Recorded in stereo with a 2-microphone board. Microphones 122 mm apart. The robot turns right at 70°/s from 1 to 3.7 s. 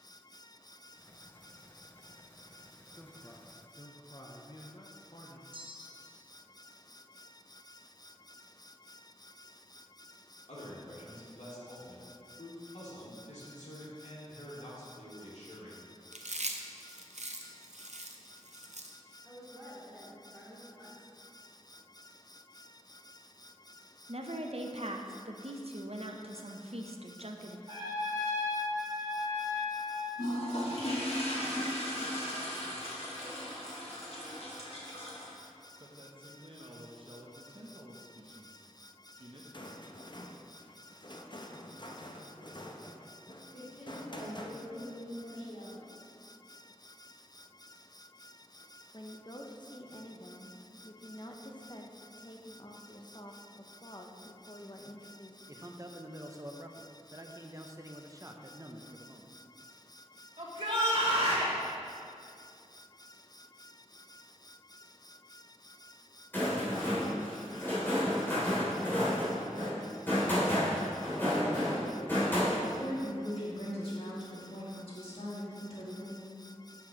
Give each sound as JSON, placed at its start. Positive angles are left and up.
{"t": 3.0, "sound": "a man speaking", "azimuth_deg": 0, "distance_m": 0.6}
{"t": 5.5, "sound": "a bell", "side_deg": -45, "distance_m": 0.6}
{"t": 10.5, "sound": "a man speaking", "side_deg": 70, "distance_m": 2.0}
{"t": 16.1, "sound": "chewing", "side_deg": -65, "distance_m": 0.6}
{"t": 19.2, "sound": "a woman speaking", "side_deg": 0, "distance_m": 2.0}
{"t": 24.1, "sound": "a woman speaking", "side_deg": -55, "distance_m": 0.6}
{"t": 27.7, "sound": "a trumpet", "side_deg": -45, "distance_m": 3.0}
{"t": 30.2, "sound": "a toilet flushing", "side_deg": 55, "distance_m": 1.3}
{"t": 35.8, "sound": "a man speaking", "side_deg": -45, "distance_m": 0.8}
{"t": 39.5, "sound": "a rattle", "side_deg": 40, "distance_m": 0.6}
{"t": 43.5, "sound": "a woman speaking", "side_deg": 80, "distance_m": 2.5}
{"t": 48.9, "sound": "a woman speaking", "side_deg": 40, "distance_m": 0.7}
{"t": 55.5, "sound": "a man speaking", "side_deg": -25, "distance_m": 0.6}
{"t": 60.4, "sound": "a shout", "side_deg": -50, "distance_m": 2.0}
{"t": 66.3, "sound": "a rattle", "side_deg": 15, "distance_m": 2.5}
{"t": 72.6, "sound": "a woman speaking", "side_deg": 50, "distance_m": 2.0}